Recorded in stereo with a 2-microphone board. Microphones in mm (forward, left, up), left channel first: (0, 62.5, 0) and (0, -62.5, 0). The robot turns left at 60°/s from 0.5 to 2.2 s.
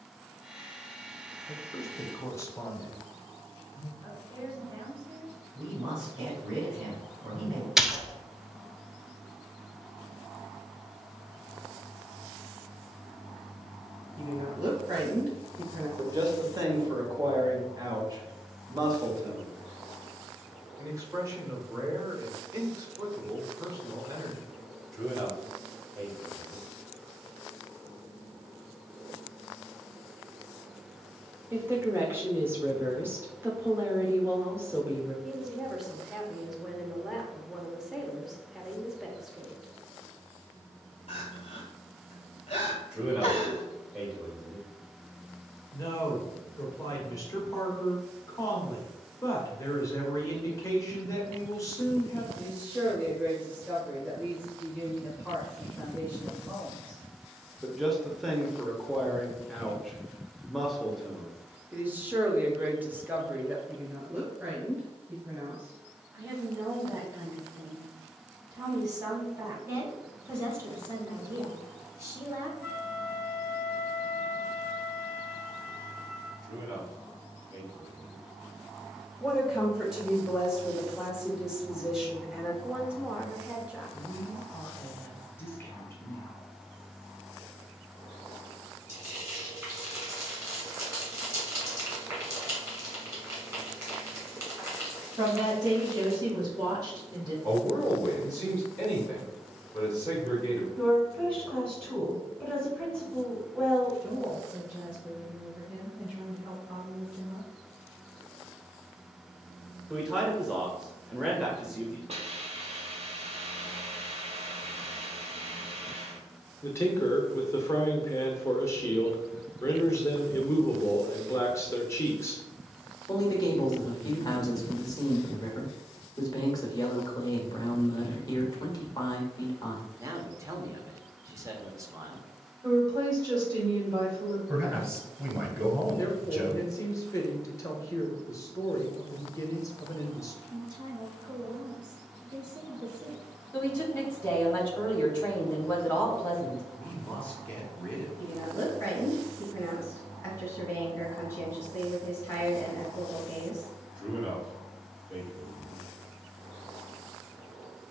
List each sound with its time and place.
1.5 s a man speaking: 30° left (ahead or behind), 0.8 m; by 3.9 s 25° left (ahead or behind), 0.8 m
4.0 s a woman speaking: 45° right (ahead or behind), 2.0 m
5.5 s a man speaking: 30° right (ahead or behind), 2 m
7.8 s a splash: 5° right (ahead or behind), 0.5 m
14.2 s a woman speaking: 35° right (ahead or behind), 2 m
16.0 s a man speaking: 35° right (ahead or behind), 1.1 m
20.8 s a man speaking: 30° right (ahead or behind), 1.1 m
24.9 s a man speaking: 30° right (ahead or behind), 1.6 m
31.5 s a woman speaking: 20° right (ahead or behind), 1.0 m
35.2 s a woman speaking: 5° right (ahead or behind), 0.9 m
41.1 s crying: 50° left (ahead or behind), 1.3 m
42.9 s a man speaking: 5° right (ahead or behind), 1.9 m
45.7 s a man speaking: 25° left (ahead or behind), 1.2 m
52.4 s a woman speaking: 15° right (ahead or behind), 1.3 m
57.6 s a man speaking: centre (ahead or behind), 0.8 m
61.7 s a woman speaking: 15° right (ahead or behind), 0.8 m
63.7 s a woman speaking: 25° right (ahead or behind), 1.8 m
66.1 s a woman speaking: 30° right (ahead or behind), 2 m
69.7 s a woman speaking: 25° right (ahead or behind), 1.3 m
72.6 s a flute: 20° right (ahead or behind), 1.9 m
76.4 s a man speaking: 30° right (ahead or behind), 2.0 m
79.2 s a woman speaking: 5° right (ahead or behind), 1.7 m
82.6 s a woman speaking: 10° right (ahead or behind), 1.1 m
83.9 s a woman speaking: 15° left (ahead or behind), 1.0 m
88.9 s frying: 30° right (ahead or behind), 2 m
95.2 s a woman speaking: 30° right (ahead or behind), 1.4 m
97.4 s a man speaking: 15° left (ahead or behind), 1.6 m
100.8 s a woman speaking: 15° right (ahead or behind), 1.3 m
104.0 s a woman speaking: 25° right (ahead or behind), 2.0 m
109.9 s a man speaking: 5° right (ahead or behind), 0.9 m
112.1 s a hiss: 60° right (ahead or behind), 1.0 m
116.6 s a man speaking: 25° left (ahead or behind), 0.9 m
123.1 s a man speaking: 30° left (ahead or behind), 1.2 m
130.0 s a man speaking: 25° right (ahead or behind), 0.8 m
132.6 s a woman speaking: 35° right (ahead or behind), 1.6 m
134.5 s a man speaking: 20° right (ahead or behind), 1.3 m
136.0 s a woman speaking: 25° left (ahead or behind), 0.8 m
140.5 s a woman speaking: 40° right (ahead or behind), 1.0 m
143.5 s a woman speaking: 10° left (ahead or behind), 1.1 m
146.8 s a man speaking: 10° left (ahead or behind), 1.4 m
148.2 s a woman speaking: 20° left (ahead or behind), 1.5 m
153.9 s a man speaking: 30° right (ahead or behind), 2.0 m